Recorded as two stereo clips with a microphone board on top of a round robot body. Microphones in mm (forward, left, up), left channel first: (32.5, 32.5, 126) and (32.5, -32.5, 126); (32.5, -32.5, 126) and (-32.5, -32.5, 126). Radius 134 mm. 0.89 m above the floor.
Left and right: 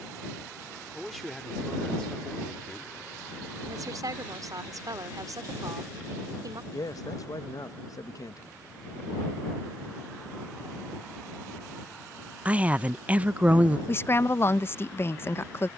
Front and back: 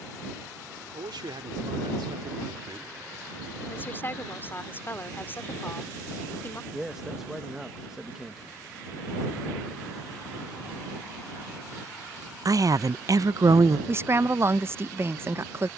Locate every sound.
0.9 s a man speaking: straight behind; by 3.0 s 160° left
3.7 s a woman speaking: 60° right
6.7 s a man speaking: 95° left
12.4 s a woman speaking: 155° right
13.9 s a woman speaking: 135° left